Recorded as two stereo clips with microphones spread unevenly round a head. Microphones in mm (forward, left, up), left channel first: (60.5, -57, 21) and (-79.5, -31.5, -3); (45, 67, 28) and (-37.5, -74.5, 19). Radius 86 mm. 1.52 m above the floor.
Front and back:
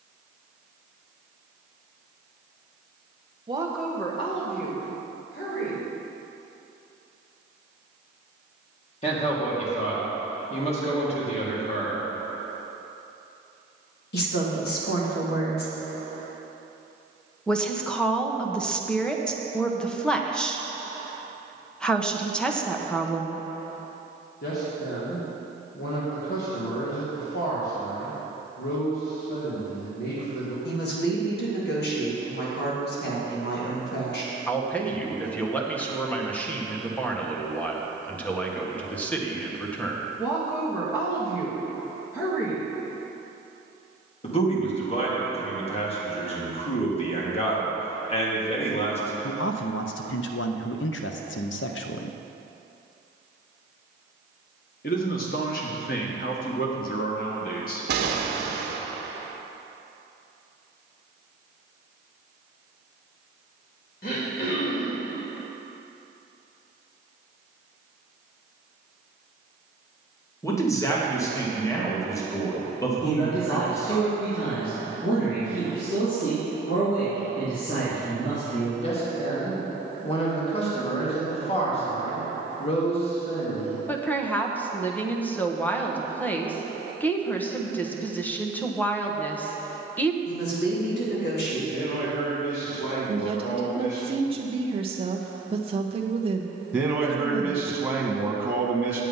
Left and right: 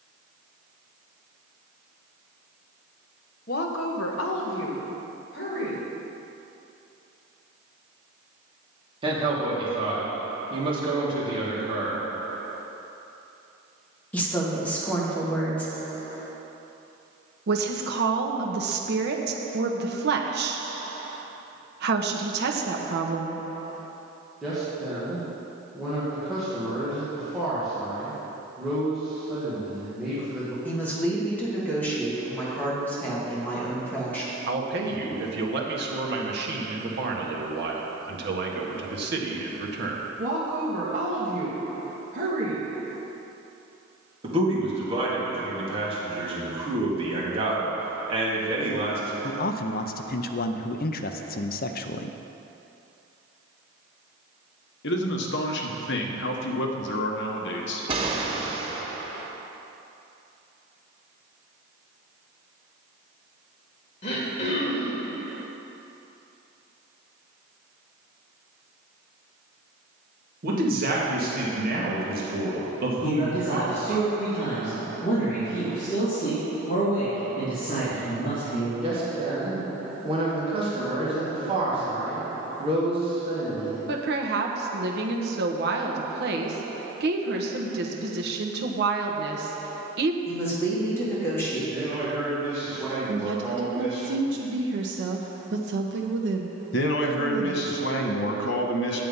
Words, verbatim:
Walk over, all of you. Hurry. Can't help what he thought. You must go into the other car. He spoke in scornful words. Was his call of the spirit or of the flesh? How should he test that problem? Just then, one of the customers at the far side rose suddenly and made for the door. You must leave me to negotiate for my cargo's handling my own trash. I'll pay you if you'll let me store my machine in the barn a little while, until I go into the city and return. Walk over, all of you. Hurry. The booty was divided between the passengers and crew of the jangada, and if any last... Who often wants to pinch one who interests him sexually. It is an astonishing thing how few weapons there are nowadays. What did Zacharias think now of his boy, of whom he, he prophesied? Two or three times, wondering if he were still asleep or awake, and decided he must be awake. Just then, one of the customers at the far side rose suddenly. But perhaps living in so wild a place gave her some disposition to wildness. Even you must leave me to negotiate. Then I heard Missus Langmore. Yet it did not seem to be herself, but something within. Then I heard Missus Langmore call the Miss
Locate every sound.
3.5 s a woman speaking: 105° left, 0.9 m; by 5.8 s 30° left, 3.5 m
9.0 s a man speaking: 55° right, 3 m
14.1 s a woman speaking: 20° right, 2 m
17.5 s a woman speaking: 90° right, 1.0 m
24.4 s a man speaking: 30° right, 2 m
30.6 s a woman speaking: 20° right, 2.5 m
34.5 s a man speaking: 90° right, 1.6 m
40.2 s a woman speaking: 75° right, 2 m
44.2 s a man speaking: 60° right, 2.5 m
49.2 s a man speaking: 20° left, 0.5 m
54.8 s a man speaking: 35° left, 1.2 m
57.9 s an explosion: straight behind, 1.4 m
64.0 s throat clearing: 10° left, 2 m
70.4 s a man speaking: 80° right, 1.8 m
73.0 s a man speaking: 15° left, 3 m
78.8 s a man speaking: 60° right, 2.5 m
83.9 s a woman speaking: 90° right, 1.2 m
90.3 s a woman speaking: 15° right, 3 m
91.7 s a man speaking: 45° right, 3 m
93.1 s a woman speaking: 135° right, 0.7 m
96.7 s a man speaking: 85° left, 1.2 m